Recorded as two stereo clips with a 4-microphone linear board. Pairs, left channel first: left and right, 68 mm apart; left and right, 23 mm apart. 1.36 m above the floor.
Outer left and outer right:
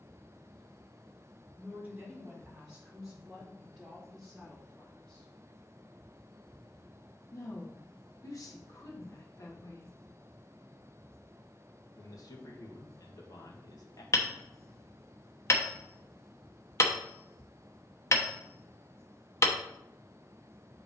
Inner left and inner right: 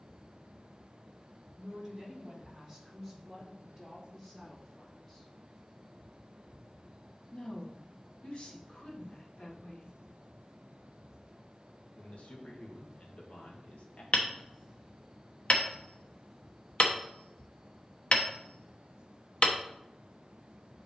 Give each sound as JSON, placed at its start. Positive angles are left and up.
{"t": 1.6, "sound": "a woman speaking", "side_deg": -25, "distance_m": 3.5}
{"t": 7.3, "sound": "a woman speaking", "side_deg": 55, "distance_m": 1.9}
{"t": 12.0, "sound": "a man speaking", "side_deg": 60, "distance_m": 1.9}
{"t": 14.1, "sound": "hammering", "side_deg": 45, "distance_m": 1.0}